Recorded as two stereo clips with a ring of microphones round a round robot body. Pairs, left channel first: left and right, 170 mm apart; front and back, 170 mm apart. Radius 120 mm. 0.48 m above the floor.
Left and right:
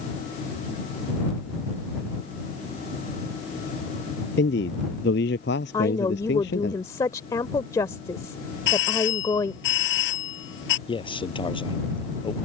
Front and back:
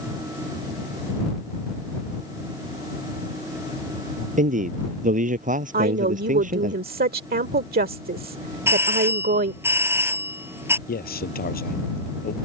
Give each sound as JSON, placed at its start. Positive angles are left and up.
{"t": 4.4, "sound": "a man speaking", "azimuth_deg": 140}
{"t": 5.7, "sound": "a woman speaking", "azimuth_deg": 160}
{"t": 8.7, "sound": "a doorbell", "azimuth_deg": 105}
{"t": 10.9, "sound": "a man speaking", "azimuth_deg": 30}